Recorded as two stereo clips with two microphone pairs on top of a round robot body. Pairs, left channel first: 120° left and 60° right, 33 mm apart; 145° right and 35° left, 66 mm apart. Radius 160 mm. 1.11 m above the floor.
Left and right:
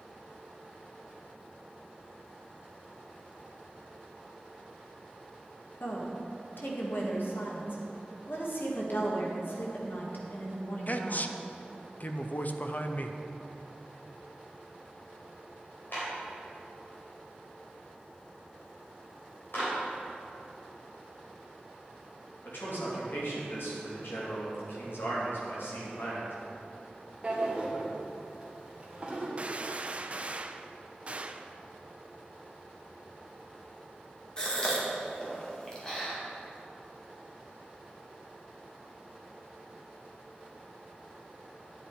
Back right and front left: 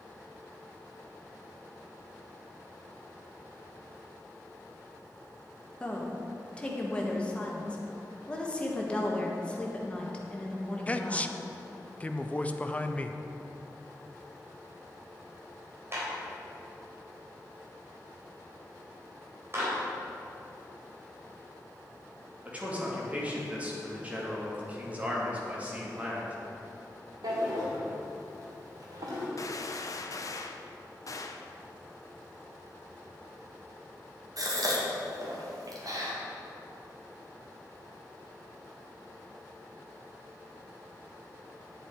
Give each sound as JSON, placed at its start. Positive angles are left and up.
{"t": 5.8, "sound": "a woman speaking", "azimuth_deg": 145, "distance_m": 1.8}
{"t": 10.9, "sound": "a man speaking", "azimuth_deg": 145, "distance_m": 0.9}
{"t": 15.9, "sound": "a clap", "azimuth_deg": 95, "distance_m": 4.0}
{"t": 22.4, "sound": "a man speaking", "azimuth_deg": 105, "distance_m": 2.5}
{"t": 27.2, "sound": "a drawer", "azimuth_deg": 10, "distance_m": 1.8}
{"t": 29.4, "sound": "a gunshot", "azimuth_deg": -105, "distance_m": 0.7}
{"t": 34.4, "sound": "a gasp", "azimuth_deg": 50, "distance_m": 2.5}